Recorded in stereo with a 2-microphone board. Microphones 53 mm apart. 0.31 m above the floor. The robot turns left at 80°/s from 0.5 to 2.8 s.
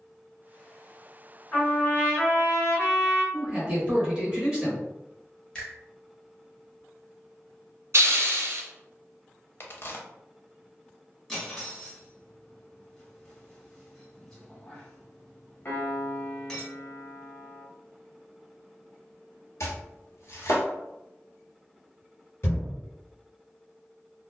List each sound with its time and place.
1.5 s a trumpet: 160° left, 1.4 m; by 3.2 s 55° left, 1.4 m
3.3 s a man speaking: 15° right (ahead or behind), 1.0 m
5.5 s a finger snap: 15° left (ahead or behind), 0.9 m
7.9 s a hiss: 55° right (ahead or behind), 0.5 m
9.6 s a crack: 40° left (ahead or behind), 0.5 m
11.3 s cutlery clinking: 15° left (ahead or behind), 1.3 m
15.7 s a piano: 45° left (ahead or behind), 0.8 m
19.6 s chopping: 70° left (ahead or behind), 1.1 m
22.4 s a thud: 55° left (ahead or behind), 1.3 m